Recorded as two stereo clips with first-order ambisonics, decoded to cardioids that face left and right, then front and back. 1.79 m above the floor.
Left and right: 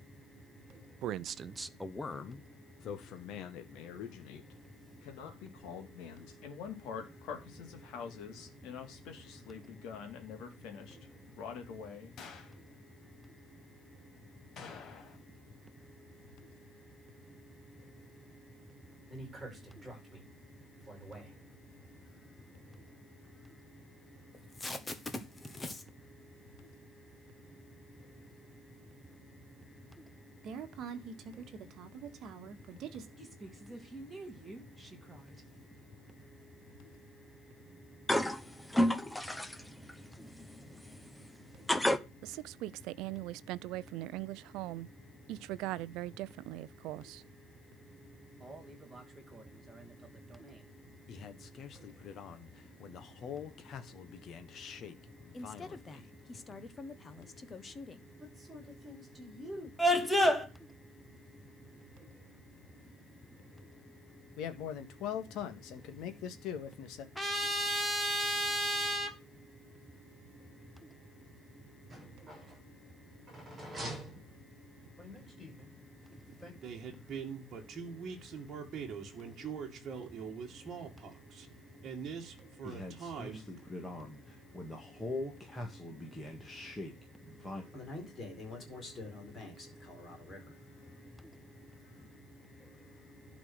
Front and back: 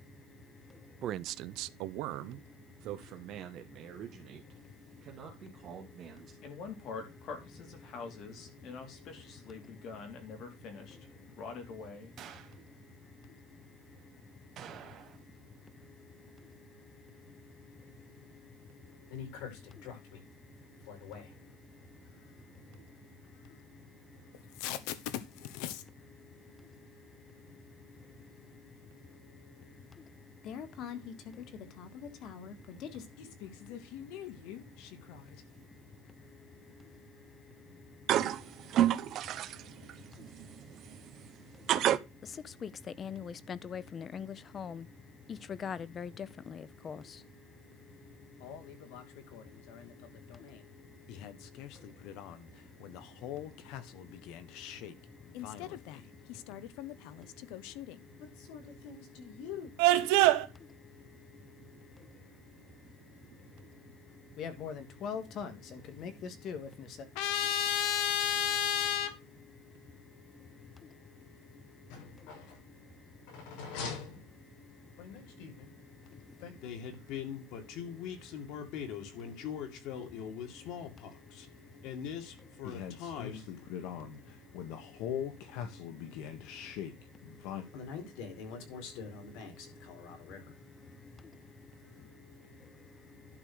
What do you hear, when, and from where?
1.0 s a man speaking: 125° right, 0.7 m; by 6.3 s 120° left, 3.5 m
6.4 s a man speaking: 45° left, 3 m
12.2 s a gunshot: 135° left, 2.5 m
19.1 s a man speaking: 10° right, 7.5 m
24.3 s tape being pulled: 10° left, 1.1 m
30.4 s a woman speaking: 40° right, 1.8 m
33.2 s a woman speaking: 5° right, 2.5 m
38.1 s a toilet flushing: 175° left, 0.7 m
42.2 s a woman speaking: 65° right, 0.6 m
48.4 s a man speaking: 5° right, 2.5 m
51.1 s a man speaking: 30° left, 1.5 m
55.3 s a woman speaking: 15° left, 1.0 m
58.2 s a woman speaking: 5° right, 7 m
59.8 s a scream: straight behind, 1.8 m
64.4 s a man speaking: 50° left, 2.0 m
67.2 s a trumpet: straight ahead, 1.8 m
71.9 s a rattle: 10° right, 7 m
75.0 s a man speaking: 5° left, 6.5 m
76.6 s a man speaking: 30° right, 2.5 m
82.6 s a man speaking: 5° left, 1.7 m
87.7 s a man speaking: 20° left, 4.5 m